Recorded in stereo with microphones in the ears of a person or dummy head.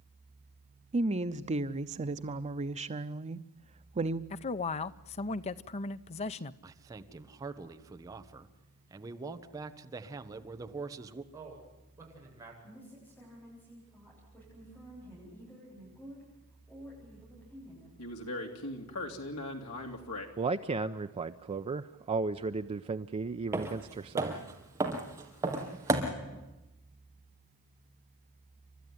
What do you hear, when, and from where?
0.9 s a woman speaking: 30° right (ahead or behind), 0.7 m
4.3 s a man speaking: 35° left (ahead or behind), 0.6 m
6.6 s a man speaking: 20° right (ahead or behind), 1.4 m
11.3 s a man speaking: 15° right (ahead or behind), 8.5 m
12.6 s a woman speaking: 10° left (ahead or behind), 10 m
18.0 s a man speaking: 85° left, 3 m
20.4 s a man speaking: 30° right (ahead or behind), 0.5 m
23.5 s footsteps: 15° right (ahead or behind), 2.5 m